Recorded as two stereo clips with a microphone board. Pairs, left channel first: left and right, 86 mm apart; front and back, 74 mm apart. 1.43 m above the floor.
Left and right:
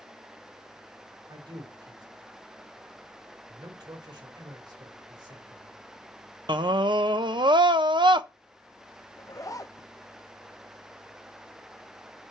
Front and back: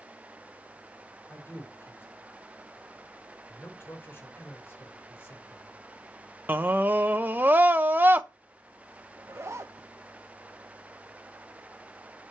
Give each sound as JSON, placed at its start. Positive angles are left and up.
{"t": 1.3, "sound": "a man speaking", "azimuth_deg": -55, "distance_m": 4.5}
{"t": 6.5, "sound": "a scream", "azimuth_deg": -115, "distance_m": 0.9}
{"t": 9.2, "sound": "a zipper", "azimuth_deg": 135, "distance_m": 0.7}